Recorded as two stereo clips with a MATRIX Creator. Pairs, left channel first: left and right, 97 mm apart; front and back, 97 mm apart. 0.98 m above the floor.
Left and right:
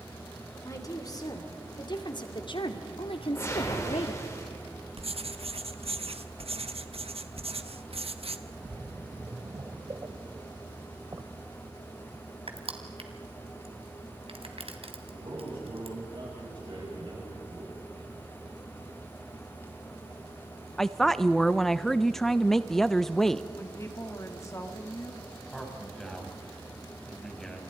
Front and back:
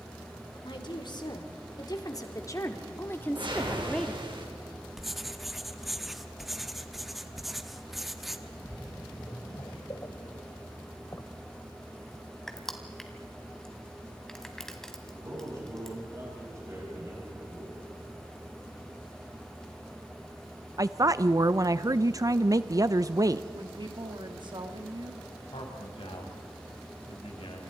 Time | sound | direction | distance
0.6 | a woman speaking | 35° left | 3.5 m
3.2 | a whoosh | 145° left | 4 m
5.0 | writing | 90° right | 1.1 m
8.5 | a splash | 45° right | 1.2 m
12.5 | crushing | 85° right | 2.5 m
15.1 | a man speaking | 125° right | 6.5 m
20.8 | a woman speaking | 170° left | 0.5 m
23.6 | a woman speaking | 145° left | 2.5 m
25.5 | a man speaking | 5° left | 5.5 m